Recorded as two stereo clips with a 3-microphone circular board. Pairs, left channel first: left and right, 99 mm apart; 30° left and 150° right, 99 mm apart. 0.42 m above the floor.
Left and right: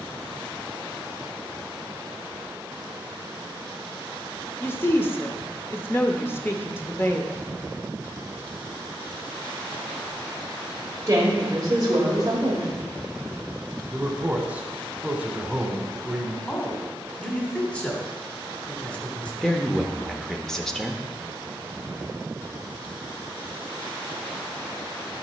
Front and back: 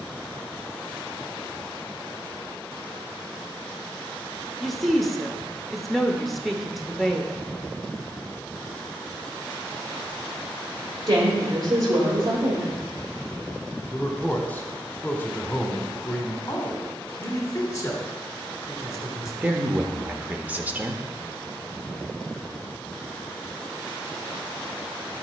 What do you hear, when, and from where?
4.6 s a woman speaking: 120° left, 0.8 m
11.1 s a woman speaking: 135° right, 1.5 m
13.9 s a man speaking: 25° right, 1.0 m
16.5 s a man speaking: 25° left, 1.5 m
19.4 s a woman speaking: 165° left, 0.7 m